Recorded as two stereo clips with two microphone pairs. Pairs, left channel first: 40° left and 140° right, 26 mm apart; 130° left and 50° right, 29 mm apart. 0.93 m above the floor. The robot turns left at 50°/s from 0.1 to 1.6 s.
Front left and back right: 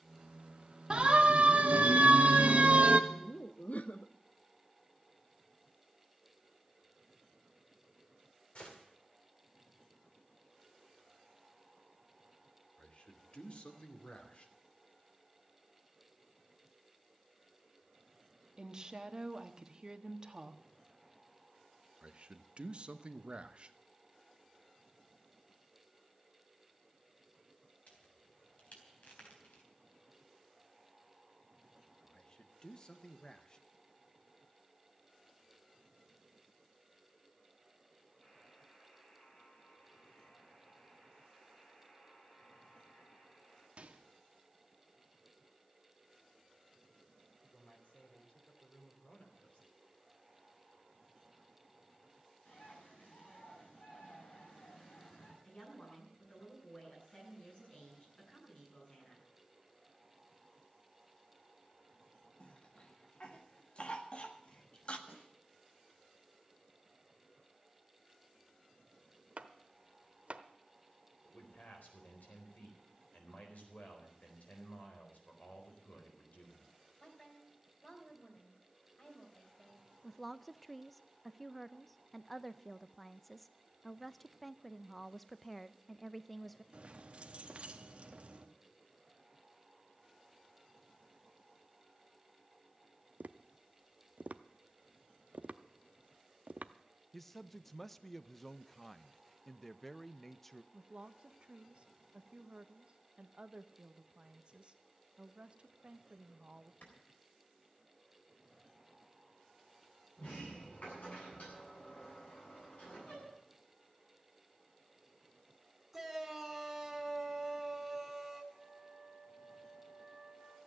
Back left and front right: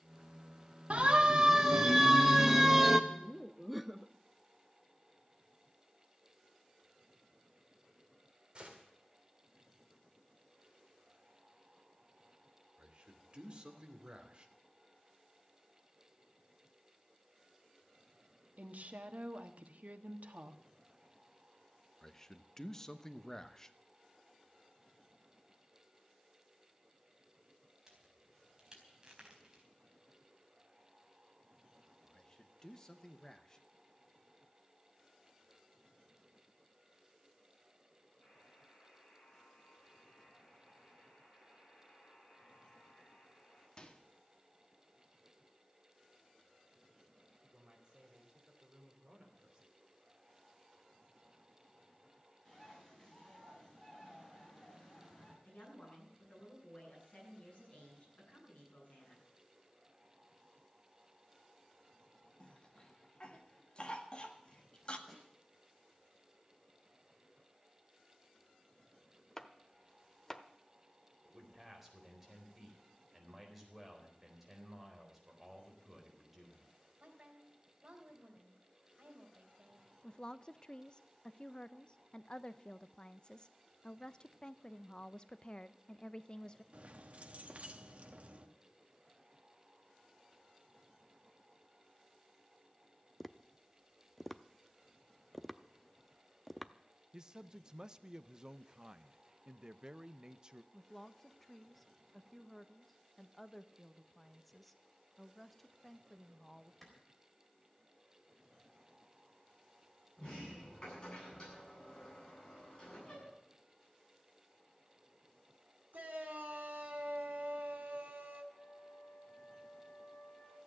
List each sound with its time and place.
0.9 s a siren: 85° right, 2 m; by 3.0 s 130° right, 1.1 m
3.1 s laughter: 35° left, 0.8 m
8.6 s a gunshot: straight ahead, 3 m
12.8 s a man speaking: 5° left, 2 m
18.6 s a woman speaking: 75° right, 1.2 m
22.0 s a man speaking: 165° right, 0.9 m
27.9 s a crack: 15° left, 4 m
32.0 s a man speaking: 80° left, 1.1 m
38.2 s a buzzer: 90° left, 7 m
43.8 s a microwave: 175° right, 1.3 m
47.4 s a man speaking: 10° left, 3.5 m
52.5 s a bird: 50° left, 6.5 m
55.4 s a woman speaking: 80° left, 8.5 m
62.4 s a cough: 80° left, 1.7 m
65.1 s a snare drum: 40° left, 7.5 m
69.4 s chopping: 165° right, 0.9 m
71.2 s a man speaking: 30° left, 4 m
77.0 s a woman speaking: 10° right, 4 m
80.0 s a woman speaking: 120° left, 0.5 m
86.7 s keys jangling: 90° right, 1.0 m
93.2 s tapping: 150° right, 0.6 m
97.1 s a man speaking: 20° right, 0.5 m
100.7 s a woman speaking: 150° right, 1.0 m
106.8 s a clap: 45° left, 4 m
110.2 s a sliding door: 70° left, 8.5 m
115.9 s a shout: 55° right, 2.5 m
118.5 s a flute: 160° left, 2 m